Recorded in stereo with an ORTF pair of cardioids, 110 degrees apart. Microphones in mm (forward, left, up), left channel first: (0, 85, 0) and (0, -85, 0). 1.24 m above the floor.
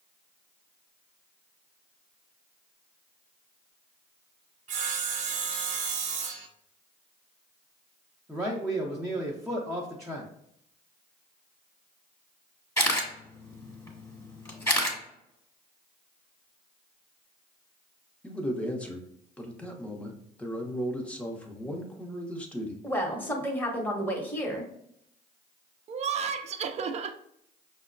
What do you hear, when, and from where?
4.7 s sawing: 50° right, 0.8 m
8.3 s a man speaking: straight ahead, 0.8 m
12.8 s a camera shutter: 20° left, 1.6 m
18.2 s a man speaking: 5° left, 0.9 m
22.8 s a woman speaking: 10° left, 1.2 m
25.9 s laughter: 45° right, 0.5 m